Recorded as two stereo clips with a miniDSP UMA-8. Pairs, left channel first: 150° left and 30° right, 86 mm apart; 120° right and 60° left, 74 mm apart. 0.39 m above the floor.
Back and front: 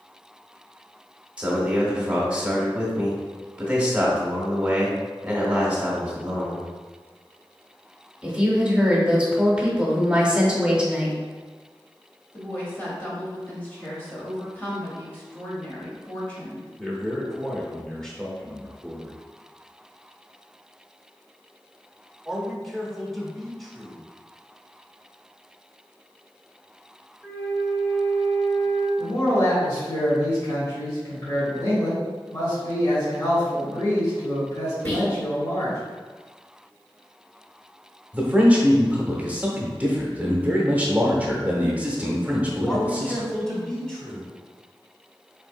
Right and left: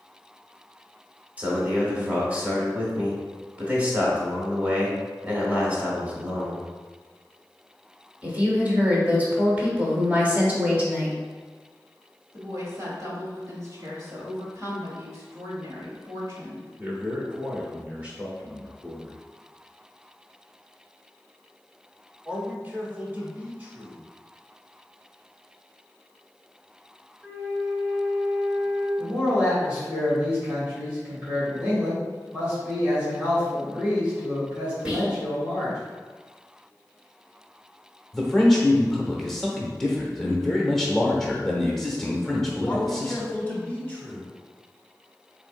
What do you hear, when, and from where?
1.4 s a man speaking: 25° left, 1.1 m
8.2 s a woman speaking: 25° left, 1.0 m
12.3 s a woman speaking: 85° left, 1.5 m
16.8 s a man speaking: 80° left, 0.9 m
22.2 s a man speaking: 65° left, 1.0 m
27.2 s a flute: 115° left, 1.2 m
29.0 s a man speaking: 130° left, 1.9 m
34.9 s whispering: 120° left, 1.3 m
38.1 s a man speaking: 45° right, 0.9 m
42.7 s a man speaking: 140° right, 1.2 m